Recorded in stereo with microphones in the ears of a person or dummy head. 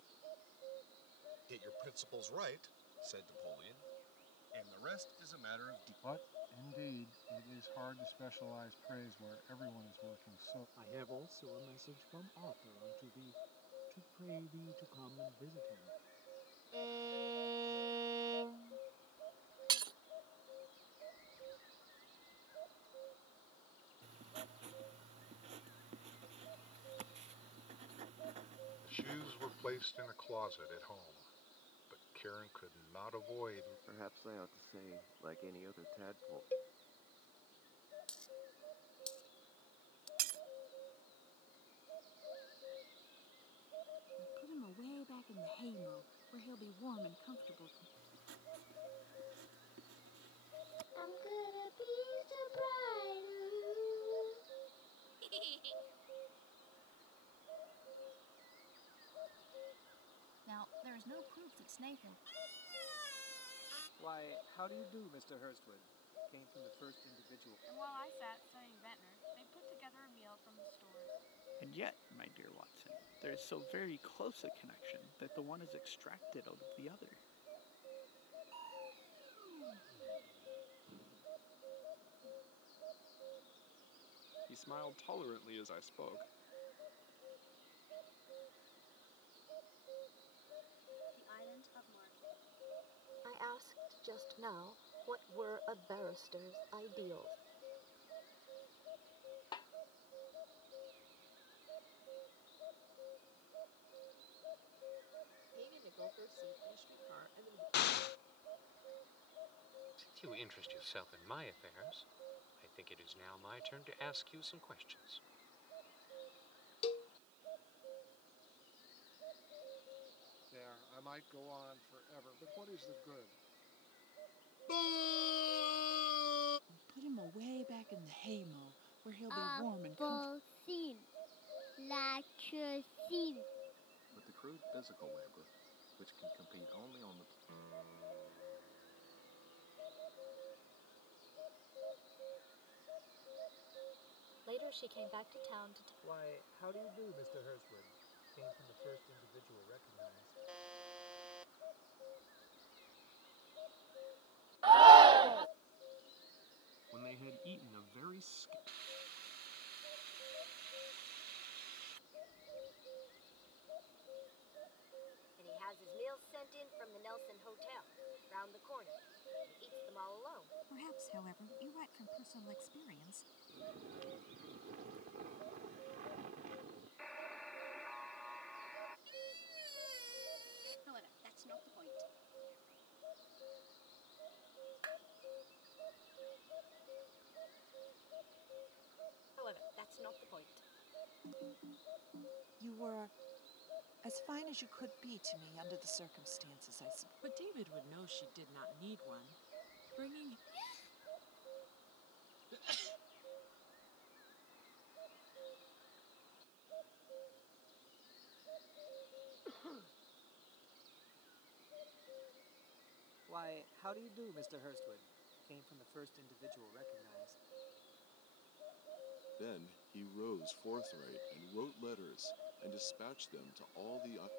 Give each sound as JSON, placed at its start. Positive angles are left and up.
{"t": 1.5, "sound": "a man speaking", "side_deg": -65}
{"t": 6.0, "sound": "a man speaking", "side_deg": 20}
{"t": 10.8, "sound": "a man speaking", "side_deg": -15}
{"t": 16.7, "sound": "a violin", "side_deg": -20}
{"t": 19.7, "sound": "breaking glass", "side_deg": -25}
{"t": 24.0, "sound": "writing", "side_deg": -40}
{"t": 28.8, "sound": "a man speaking", "side_deg": 10}
{"t": 33.9, "sound": "a man speaking", "side_deg": -10}
{"t": 36.5, "sound": "a cowbell", "side_deg": 10}
{"t": 38.1, "sound": "a dropped coin", "side_deg": 5}
{"t": 40.2, "sound": "breaking glass", "side_deg": -55}
{"t": 44.2, "sound": "a woman speaking", "side_deg": 35}
{"t": 48.0, "sound": "writing", "side_deg": -80}
{"t": 51.0, "sound": "singing", "side_deg": 25}
{"t": 55.2, "sound": "a giggle", "side_deg": -85}
{"t": 60.5, "sound": "a woman speaking", "side_deg": -60}
{"t": 62.3, "sound": "a squeak", "side_deg": 15}
{"t": 64.0, "sound": "a man speaking", "side_deg": 30}
{"t": 67.7, "sound": "a woman speaking", "side_deg": 10}
{"t": 71.6, "sound": "a man speaking", "side_deg": 45}
{"t": 78.5, "sound": "crushing", "side_deg": -30}
{"t": 84.5, "sound": "a man speaking", "side_deg": 45}
{"t": 91.2, "sound": "a woman speaking", "side_deg": 70}
{"t": 93.2, "sound": "a woman speaking", "side_deg": -20}
{"t": 99.5, "sound": "a snare drum", "side_deg": 30}
{"t": 105.5, "sound": "a woman speaking", "side_deg": -75}
{"t": 107.7, "sound": "an explosion", "side_deg": 65}
{"t": 110.0, "sound": "a man speaking", "side_deg": 0}
{"t": 116.8, "sound": "a cowbell", "side_deg": 30}
{"t": 120.5, "sound": "a man speaking", "side_deg": -5}
{"t": 124.7, "sound": "a scream", "side_deg": 50}
{"t": 126.7, "sound": "a woman speaking", "side_deg": -55}
{"t": 129.3, "sound": "singing", "side_deg": 15}
{"t": 134.2, "sound": "a man speaking", "side_deg": -25}
{"t": 137.5, "sound": "a piano", "side_deg": -80}
{"t": 144.5, "sound": "a woman speaking", "side_deg": -30}
{"t": 146.0, "sound": "a man speaking", "side_deg": 60}
{"t": 150.5, "sound": "a buzzer", "side_deg": 0}
{"t": 154.6, "sound": "a shout", "side_deg": -30}
{"t": 156.9, "sound": "a man speaking", "side_deg": -35}
{"t": 158.7, "sound": "a hiss", "side_deg": -55}
{"t": 165.4, "sound": "a woman speaking", "side_deg": 10}
{"t": 170.7, "sound": "a woman speaking", "side_deg": 55}
{"t": 173.5, "sound": "snoring", "side_deg": -45}
{"t": 177.0, "sound": "a buzzer", "side_deg": 0}
{"t": 179.1, "sound": "a squeak", "side_deg": -25}
{"t": 180.9, "sound": "a woman speaking", "side_deg": -55}
{"t": 184.8, "sound": "tapping", "side_deg": -25}
{"t": 189.4, "sound": "a woman speaking", "side_deg": 40}
{"t": 191.2, "sound": "typing on a keyboard", "side_deg": -75}
{"t": 192.6, "sound": "a woman speaking", "side_deg": -20}
{"t": 197.2, "sound": "a woman speaking", "side_deg": -85}
{"t": 200.5, "sound": "a gasp", "side_deg": 35}
{"t": 202.5, "sound": "a sneeze", "side_deg": -70}
{"t": 209.4, "sound": "a cough", "side_deg": 5}
{"t": 213.3, "sound": "a man speaking", "side_deg": -20}
{"t": 219.4, "sound": "a man speaking", "side_deg": 45}